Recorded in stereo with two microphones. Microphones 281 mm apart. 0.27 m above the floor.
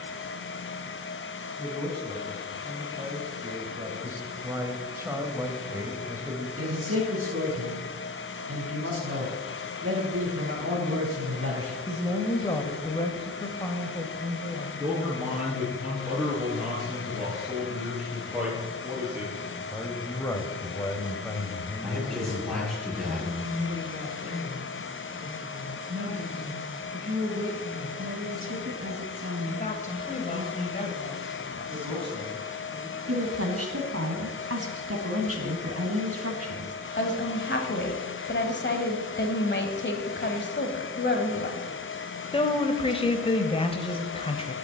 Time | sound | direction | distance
1.6 | a man speaking | 15° right (ahead or behind) | 1.4 m
4.0 | a man speaking | 10° right (ahead or behind) | 1.6 m
6.6 | a man speaking | 55° right (ahead or behind) | 2.5 m
11.9 | a woman speaking | 15° left (ahead or behind) | 1.2 m
14.8 | a man speaking | 5° right (ahead or behind) | 4.5 m
19.7 | a man speaking | 10° left (ahead or behind) | 1.2 m
21.8 | a man speaking | centre (ahead or behind) | 5.5 m
23.4 | a woman speaking | 35° right (ahead or behind) | 2.5 m
28.0 | a woman speaking | 50° right (ahead or behind) | 1.7 m
29.5 | a woman speaking | 25° left (ahead or behind) | 1.7 m
31.7 | a man speaking | 15° right (ahead or behind) | 2 m
33.1 | a woman speaking | 55° right (ahead or behind) | 1.6 m
37.0 | a woman speaking | 40° left (ahead or behind) | 1.4 m
42.3 | a woman speaking | 20° left (ahead or behind) | 0.9 m